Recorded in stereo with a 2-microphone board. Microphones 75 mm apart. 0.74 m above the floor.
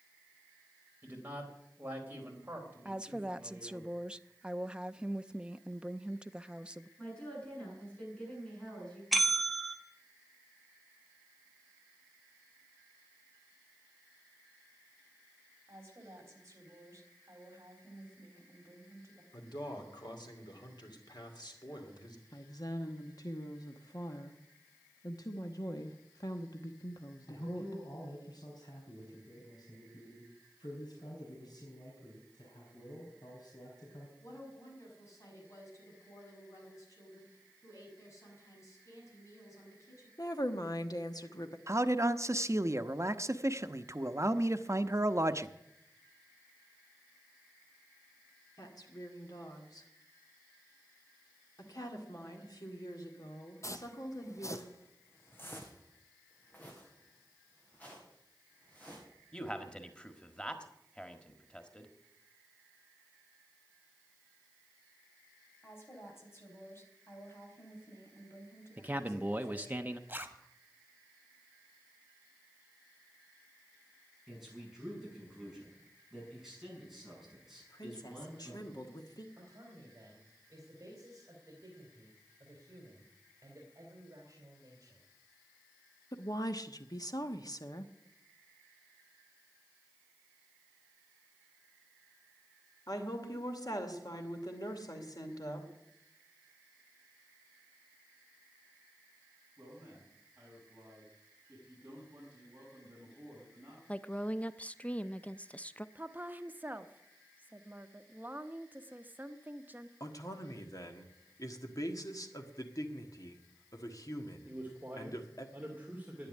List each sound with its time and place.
1.0 s a man speaking: 25° right (ahead or behind), 3.5 m
2.9 s a woman speaking: 15° right (ahead or behind), 0.5 m
7.0 s a woman speaking: 15° left (ahead or behind), 7.5 m
9.1 s a bell: centre (ahead or behind), 1.3 m
15.7 s a woman speaking: 40° right (ahead or behind), 3.5 m
19.3 s a man speaking: 70° left (ahead or behind), 3 m
22.3 s a woman speaking: 55° left (ahead or behind), 0.9 m
27.3 s a man speaking: 60° left (ahead or behind), 4.5 m
34.2 s a woman speaking: 45° left (ahead or behind), 6.5 m
40.2 s a woman speaking: 55° left (ahead or behind), 1.1 m
41.7 s a man speaking: 40° right (ahead or behind), 0.7 m
48.6 s a woman speaking: 55° left (ahead or behind), 2.5 m
53.6 s footsteps: 40° left (ahead or behind), 1.0 m; by 59.0 s 15° left (ahead or behind), 6 m
59.3 s a man speaking: 15° left (ahead or behind), 1.5 m
65.6 s a woman speaking: 35° left (ahead or behind), 4 m
68.8 s a man speaking: 20° right (ahead or behind), 0.7 m
70.1 s a zipper: 25° right (ahead or behind), 1.2 m
74.3 s a man speaking: 5° right (ahead or behind), 6 m
77.6 s a woman speaking: 60° left (ahead or behind), 1.8 m
79.4 s a man speaking: 45° right (ahead or behind), 3 m
86.1 s a woman speaking: 55° left (ahead or behind), 1.0 m
92.9 s a woman speaking: 55° left (ahead or behind), 2 m
99.6 s a man speaking: 20° right (ahead or behind), 5.5 m
103.9 s a woman speaking: 15° left (ahead or behind), 0.5 m
106.0 s a woman speaking: 25° right (ahead or behind), 0.8 m
110.0 s a man speaking: 50° left (ahead or behind), 1.5 m
114.5 s a man speaking: 20° right (ahead or behind), 2 m